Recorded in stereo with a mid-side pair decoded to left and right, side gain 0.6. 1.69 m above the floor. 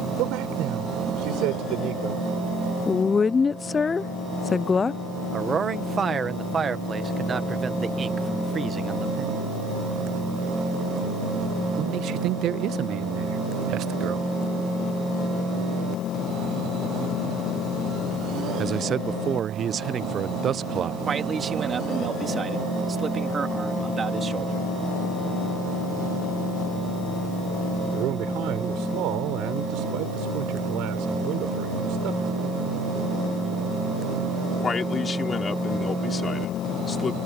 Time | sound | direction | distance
0.2 | a man speaking | 70° right | ?
2.9 | a woman speaking | 30° left | ?
5.3 | a man speaking | 30° right | ?
11.8 | a man speaking | 55° right | ?
18.6 | a man speaking | 40° right | ?
21.0 | a man speaking | 30° right | ?
27.9 | a man speaking | 70° right | ?
34.6 | a man speaking | 30° left | ?